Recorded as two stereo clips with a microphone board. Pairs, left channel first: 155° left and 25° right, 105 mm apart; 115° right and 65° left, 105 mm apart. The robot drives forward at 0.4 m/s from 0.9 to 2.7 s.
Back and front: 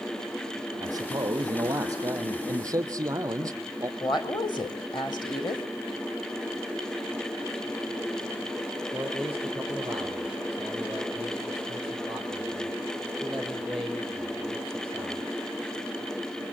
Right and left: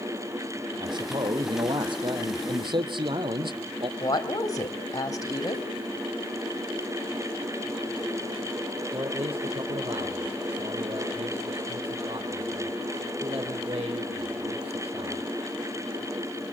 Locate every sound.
0.8 s a man speaking: 30° left, 4 m; by 3.9 s 35° left, 3.5 m
4.0 s a woman speaking: 165° right, 4 m
8.9 s a man speaking: 75° left, 4 m